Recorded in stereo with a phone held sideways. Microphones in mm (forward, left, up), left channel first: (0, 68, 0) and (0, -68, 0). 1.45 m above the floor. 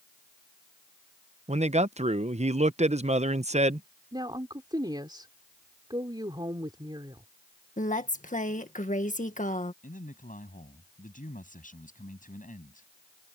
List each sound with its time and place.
1.5 s a man speaking: 55° right (ahead or behind)
4.1 s a woman speaking: 35° right (ahead or behind)
7.8 s a woman speaking: 70° left (ahead or behind)
9.8 s a man speaking: 80° left